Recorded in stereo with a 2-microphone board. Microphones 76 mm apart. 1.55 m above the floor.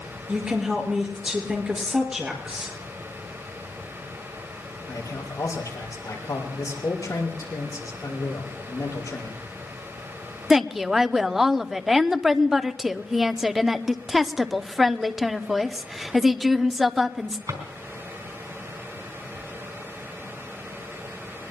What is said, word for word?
You can help me to think of subjects. I account for all such facts by calling this whole training experience as unreal, mental training. Thank you, I will, all of it, and the bread and butter too, he answered in that detestable, friendly tone of voice, as he drew himself up and...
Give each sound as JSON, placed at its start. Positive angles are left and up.
{"t": 0.3, "sound": "a woman speaking", "side_deg": -10, "distance_m": 5.5}
{"t": 4.9, "sound": "a man speaking", "side_deg": 50, "distance_m": 5.0}
{"t": 10.5, "sound": "a woman speaking", "side_deg": -5, "distance_m": 0.6}
{"t": 17.5, "sound": "a drawer", "side_deg": -65, "distance_m": 3.5}